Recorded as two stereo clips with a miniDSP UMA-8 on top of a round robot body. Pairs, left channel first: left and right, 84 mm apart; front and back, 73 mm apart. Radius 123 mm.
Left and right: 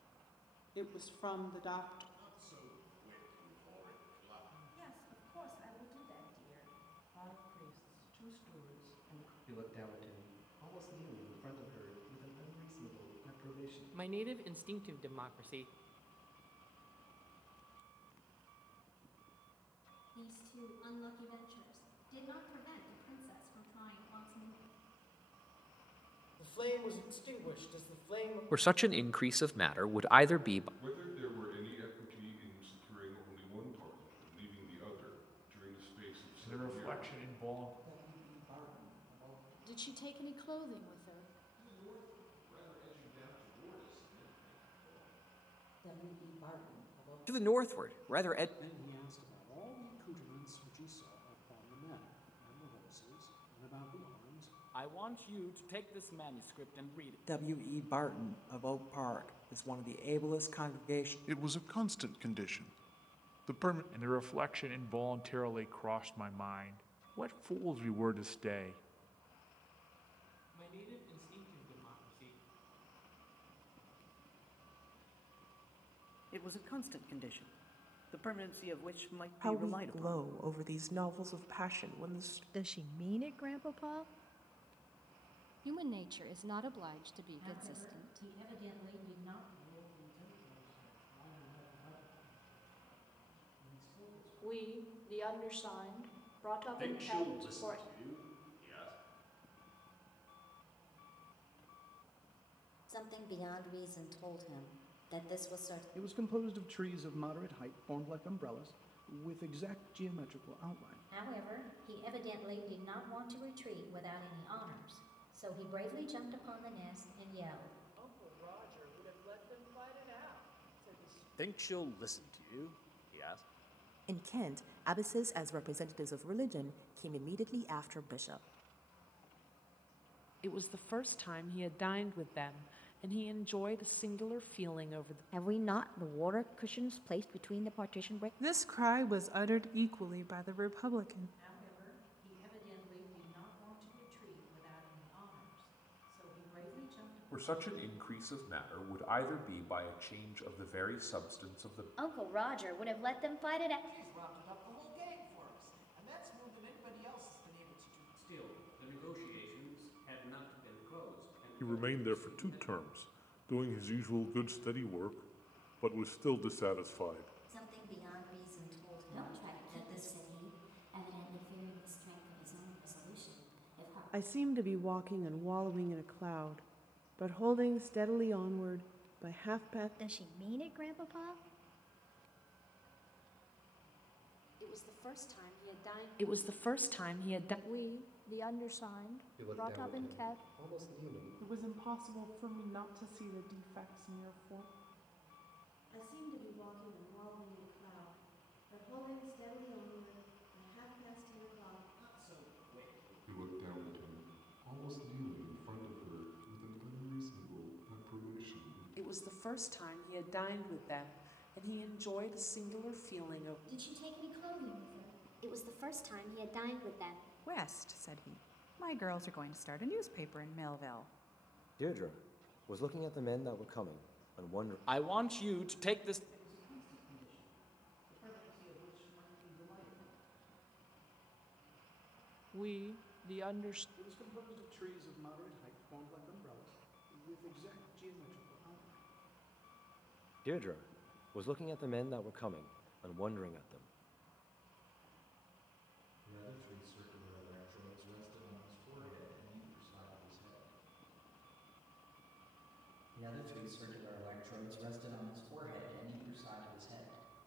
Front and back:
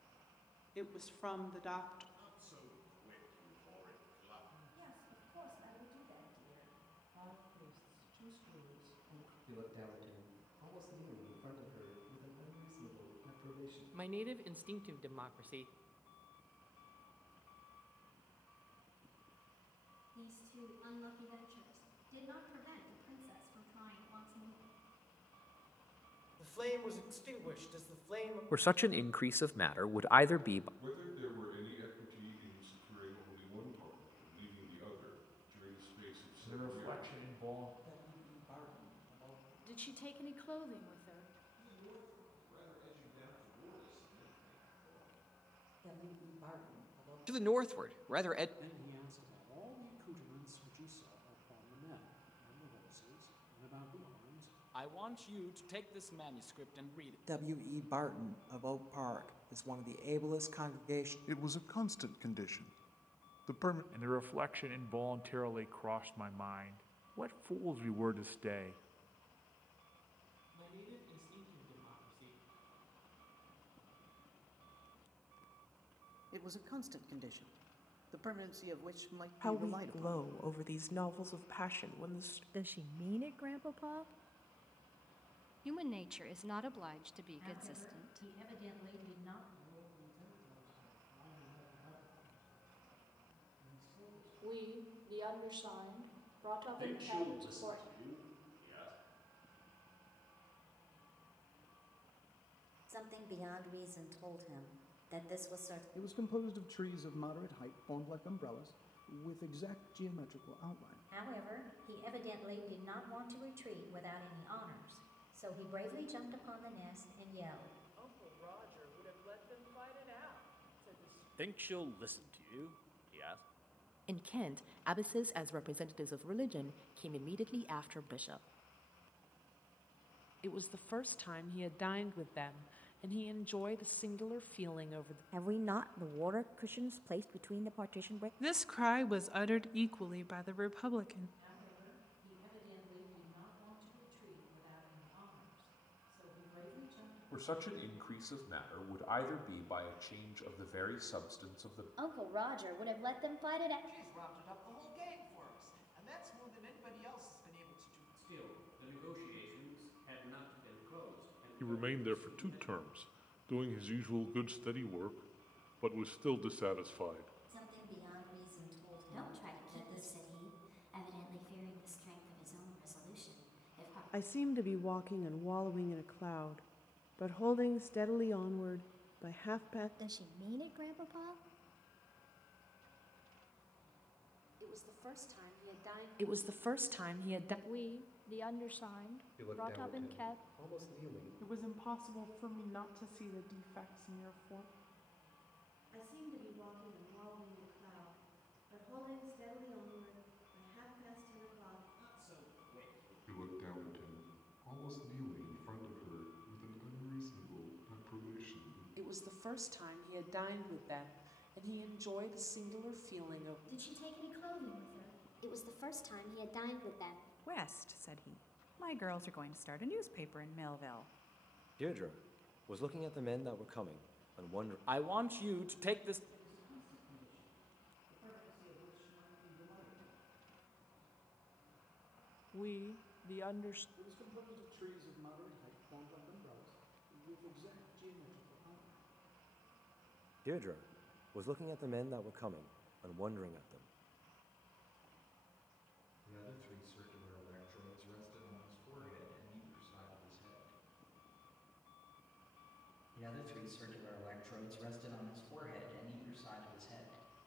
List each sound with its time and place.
0.8 s a woman speaking: 80° left, 1.9 m
2.1 s a man speaking: 115° right, 7 m
4.8 s a woman speaking: 175° left, 6 m
7.1 s a woman speaking: 165° left, 5.5 m
9.5 s a man speaking: 170° left, 7 m
13.9 s a man speaking: 140° right, 1.1 m
20.1 s a woman speaking: 130° left, 6.5 m
26.4 s a man speaking: 90° left, 3 m
28.5 s a man speaking: 10° left, 0.5 m
30.8 s a man speaking: 165° right, 6 m
36.4 s a man speaking: straight behind, 5 m
37.8 s a woman speaking: 95° right, 5.5 m
39.6 s a woman speaking: 70° left, 1.7 m
41.6 s a man speaking: 160° right, 7 m
45.8 s a woman speaking: 120° left, 3.5 m
47.3 s a man speaking: 115° left, 0.7 m
48.6 s a man speaking: 135° left, 2.5 m
54.7 s a man speaking: 90° left, 1.2 m
57.3 s a woman speaking: 145° left, 1.1 m
61.3 s a man speaking: straight ahead, 0.7 m
63.9 s a man speaking: 160° right, 0.7 m
70.5 s a man speaking: 165° left, 6.5 m
76.3 s a man speaking: 155° left, 1.1 m
79.4 s a woman speaking: 45° right, 1.1 m
82.5 s a woman speaking: 160° right, 0.5 m
85.7 s a woman speaking: 100° right, 0.8 m
87.4 s a woman speaking: 105° right, 6 m
89.6 s a man speaking: 140° left, 6 m
94.4 s a woman speaking: 170° left, 3 m
96.8 s a man speaking: straight behind, 9.5 m
102.9 s a woman speaking: 125° left, 2.5 m
106.0 s a man speaking: 15° right, 0.8 m
111.1 s a woman speaking: 130° right, 3.5 m
118.0 s a woman speaking: 115° right, 3.5 m
121.4 s a man speaking: 125° left, 0.6 m
124.1 s a woman speaking: 120° right, 0.7 m
130.4 s a woman speaking: 40° left, 0.7 m
135.3 s a woman speaking: 155° left, 0.5 m
138.4 s a woman speaking: 100° right, 0.7 m
141.4 s a woman speaking: 175° right, 6 m
147.3 s a man speaking: 40° left, 1.5 m
152.0 s a woman speaking: 175° left, 2.0 m
153.9 s a woman speaking: 105° right, 6 m
158.2 s a man speaking: 140° left, 8 m
161.6 s a man speaking: 115° left, 1.0 m
167.5 s a woman speaking: 175° left, 6.5 m
169.1 s a woman speaking: 95° right, 8 m
174.1 s a woman speaking: 40° right, 0.6 m
180.0 s a woman speaking: 165° right, 1.0 m
184.6 s a woman speaking: 135° left, 2 m
186.2 s a woman speaking: 145° left, 1.2 m
187.7 s a woman speaking: 60° left, 1.1 m
189.4 s a man speaking: 70° right, 3.5 m
191.4 s a woman speaking: 75° right, 1.2 m
195.9 s a woman speaking: 125° left, 10 m
201.9 s a man speaking: 130° right, 7.5 m
203.3 s a man speaking: 75° right, 5 m
209.0 s a woman speaking: 140° left, 1.7 m
213.7 s a woman speaking: 65° right, 5.5 m
215.4 s a woman speaking: 40° right, 1.7 m
217.5 s a woman speaking: 45° left, 0.8 m
221.8 s a man speaking: 100° left, 0.9 m
224.9 s a man speaking: 170° left, 1.1 m
226.3 s a man speaking: 170° left, 6 m
232.5 s a woman speaking: 20° right, 0.6 m
234.0 s a man speaking: 175° right, 3 m
240.4 s a man speaking: 160° left, 0.7 m
246.2 s a man speaking: 80° right, 6.5 m
253.2 s a man speaking: 85° right, 7.5 m